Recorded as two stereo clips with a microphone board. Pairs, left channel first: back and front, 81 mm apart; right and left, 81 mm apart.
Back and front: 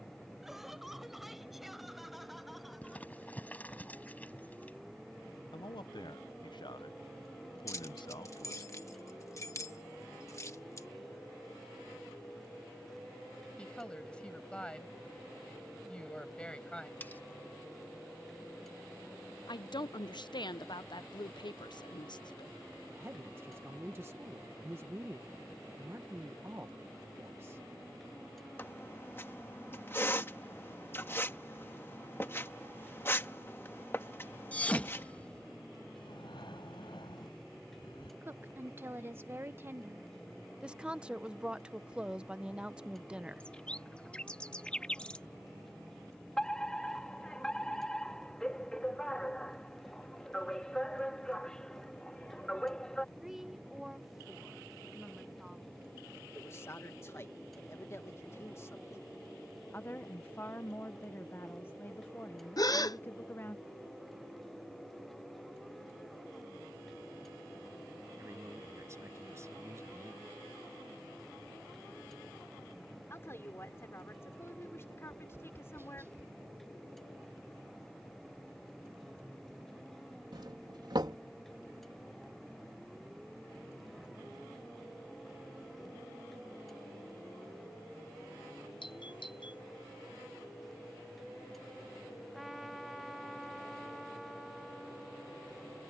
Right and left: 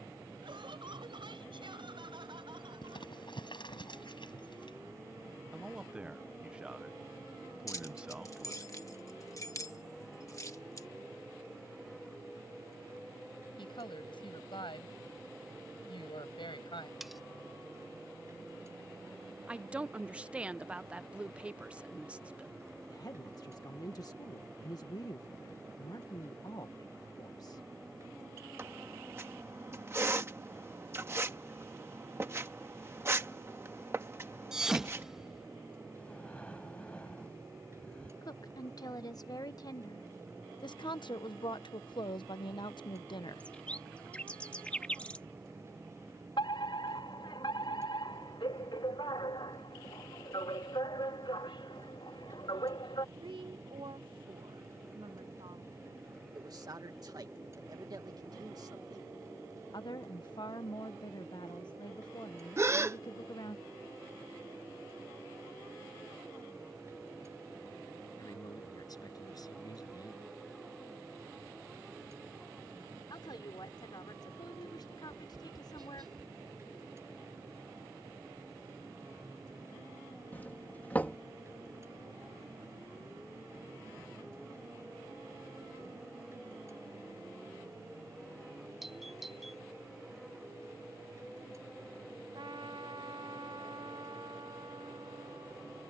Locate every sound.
0.4 s laughter: 85° left; by 3.1 s 90° left
2.8 s crumpling: 110° right
5.5 s a man speaking: 165° left
7.7 s keys jangling: 135° right
13.6 s a woman speaking: 100° right
17.0 s cutlery clinking: 170° left
19.5 s a woman speaking: 160° left
22.9 s a woman speaking: 55° right
28.6 s a squeak: 130° left
34.5 s a thud: 155° left
36.0 s breathing: 165° right
38.2 s a woman speaking: 60° right
40.6 s a woman speaking: 75° right
43.4 s a bird: 135° right
46.4 s a fire alarm: 100° right
53.1 s a woman speaking: 85° left
56.3 s a man speaking: 125° left
59.7 s a woman speaking: 115° right
62.6 s a gasp: 145° left
68.2 s a man speaking: 55° right
73.1 s a woman speaking: 120° right
75.0 s tapping: 60° left
80.3 s a doorbell: 25° right
88.8 s a doorbell: 175° left
92.3 s a trumpet: 90° left